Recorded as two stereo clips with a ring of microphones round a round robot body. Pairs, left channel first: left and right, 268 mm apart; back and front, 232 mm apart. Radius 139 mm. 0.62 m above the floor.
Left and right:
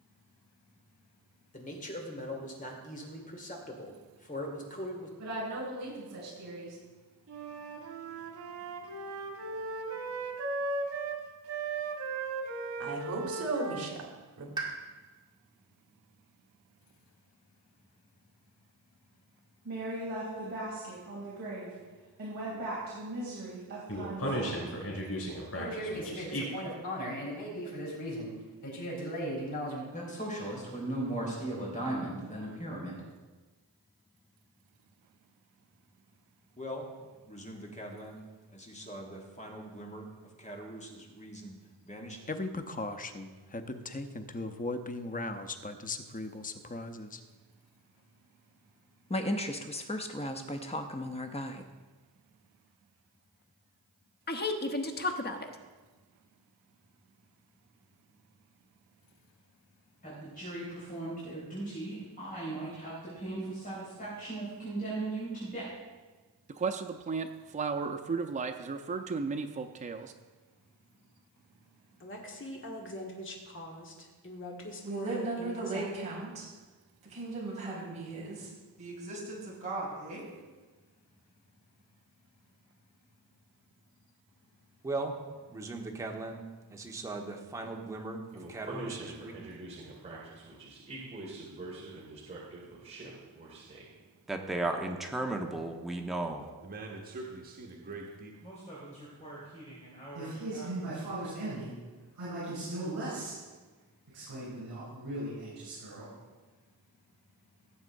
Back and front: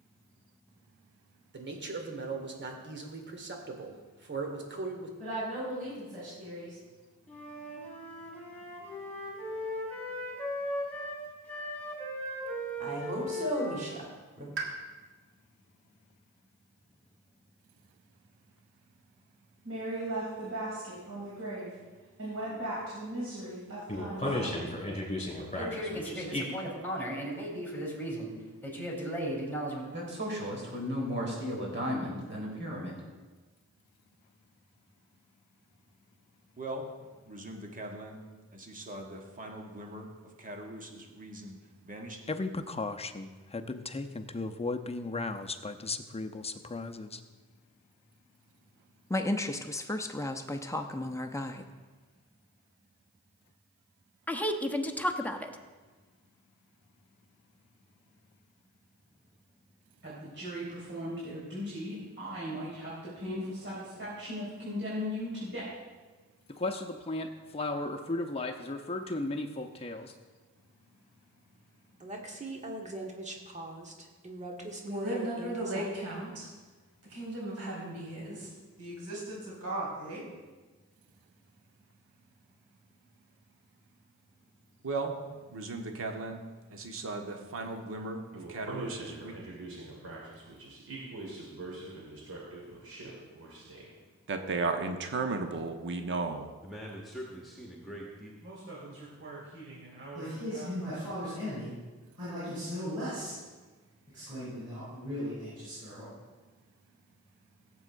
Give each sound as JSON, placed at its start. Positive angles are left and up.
{"t": 1.5, "sound": "a man speaking", "azimuth_deg": 30, "distance_m": 2.0}
{"t": 5.2, "sound": "a woman speaking", "azimuth_deg": -60, "distance_m": 6.0}
{"t": 7.3, "sound": "a flute", "azimuth_deg": -100, "distance_m": 1.6}
{"t": 12.8, "sound": "a woman speaking", "azimuth_deg": -60, "distance_m": 2.5}
{"t": 14.6, "sound": "a pop", "azimuth_deg": -15, "distance_m": 1.8}
{"t": 19.6, "sound": "a woman speaking", "azimuth_deg": -35, "distance_m": 3.0}
{"t": 23.9, "sound": "a man speaking", "azimuth_deg": 120, "distance_m": 3.5}
{"t": 25.5, "sound": "a man speaking", "azimuth_deg": 100, "distance_m": 4.0}
{"t": 29.9, "sound": "a man speaking", "azimuth_deg": 30, "distance_m": 4.0}
{"t": 36.6, "sound": "a man speaking", "azimuth_deg": 35, "distance_m": 1.8}
{"t": 42.3, "sound": "a man speaking", "azimuth_deg": 130, "distance_m": 0.7}
{"t": 49.1, "sound": "a woman speaking", "azimuth_deg": 120, "distance_m": 0.7}
{"t": 54.3, "sound": "a woman speaking", "azimuth_deg": 100, "distance_m": 1.0}
{"t": 60.0, "sound": "a woman speaking", "azimuth_deg": 35, "distance_m": 4.0}
{"t": 66.5, "sound": "a man speaking", "azimuth_deg": -135, "distance_m": 0.6}
{"t": 72.0, "sound": "a woman speaking", "azimuth_deg": 55, "distance_m": 1.7}
{"t": 74.8, "sound": "a woman speaking", "azimuth_deg": -25, "distance_m": 4.0}
{"t": 78.8, "sound": "a woman speaking", "azimuth_deg": -25, "distance_m": 4.0}
{"t": 84.8, "sound": "a man speaking", "azimuth_deg": -10, "distance_m": 1.3}
{"t": 88.3, "sound": "a man speaking", "azimuth_deg": -25, "distance_m": 2.0}
{"t": 94.3, "sound": "a man speaking", "azimuth_deg": 0, "distance_m": 0.9}
{"t": 96.6, "sound": "a man speaking", "azimuth_deg": -90, "distance_m": 1.3}
{"t": 98.4, "sound": "a man speaking", "azimuth_deg": 25, "distance_m": 3.0}
{"t": 100.2, "sound": "a man speaking", "azimuth_deg": -65, "distance_m": 6.0}